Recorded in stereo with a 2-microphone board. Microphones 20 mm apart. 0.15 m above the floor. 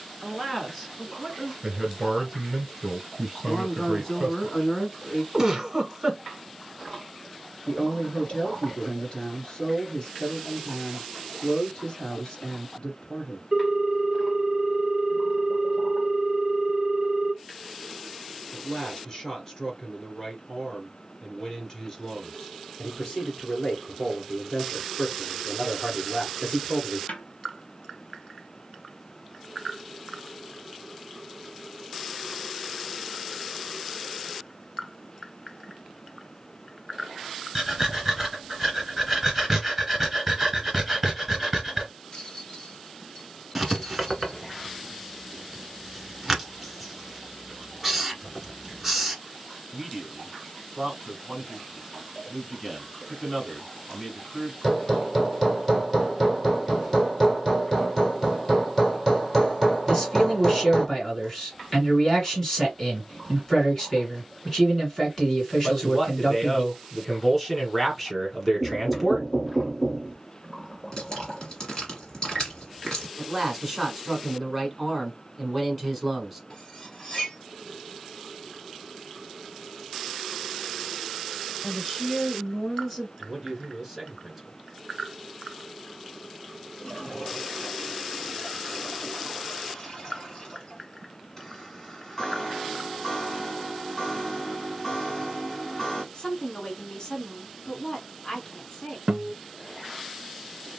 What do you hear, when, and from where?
0.2 s a woman speaking: 25° left (ahead or behind), 1.7 m; by 1.5 s 5° right (ahead or behind), 1.7 m
1.6 s a man speaking: 20° right (ahead or behind), 1.4 m
3.5 s a man speaking: 25° left (ahead or behind), 1.1 m
5.3 s a giggle: 20° right (ahead or behind), 1.0 m
7.7 s a woman speaking: 30° left (ahead or behind), 1.4 m
13.5 s a ringtone: 15° right (ahead or behind), 1.6 m
18.5 s a man speaking: 25° left (ahead or behind), 1.9 m
22.8 s a man speaking: 25° left (ahead or behind), 1.9 m
27.1 s a snare drum: 80° left, 0.7 m
37.5 s breathing: 5° right (ahead or behind), 1.7 m
42.1 s a rattle: 35° left (ahead or behind), 0.8 m
43.5 s writing: 5° right (ahead or behind), 0.9 m
49.7 s a man speaking: 5° right (ahead or behind), 1.3 m
54.6 s hammering: 5° left (ahead or behind), 1.5 m
59.9 s a man speaking: 25° left (ahead or behind), 2.0 m
65.6 s a man speaking: 5° left (ahead or behind), 1.2 m
68.6 s knocking: 25° left (ahead or behind), 1.2 m
70.9 s dripping: 30° left (ahead or behind), 1.3 m
73.2 s a man speaking: centre (ahead or behind), 1.2 m
76.5 s cutlery clinking: 30° left (ahead or behind), 1.4 m
81.6 s a woman speaking: 5° left (ahead or behind), 1.9 m
83.2 s a man speaking: 5° right (ahead or behind), 2 m
86.8 s a toilet flushing: 35° left (ahead or behind), 1.9 m
91.4 s a chime: 15° left (ahead or behind), 1.3 m
96.1 s a woman speaking: 40° left (ahead or behind), 1.3 m
99.1 s a guitar: 45° right (ahead or behind), 0.6 m